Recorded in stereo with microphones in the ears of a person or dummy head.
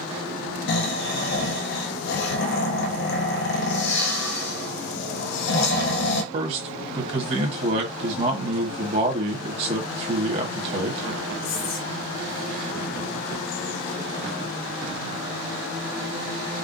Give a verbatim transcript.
First, because the intellect does not move the body except through the appetite.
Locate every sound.
0.7 s snoring: 70° left (ahead or behind), 0.8 m
6.3 s a man speaking: 35° right (ahead or behind), 1.5 m
11.4 s whispering: 80° left, 1.3 m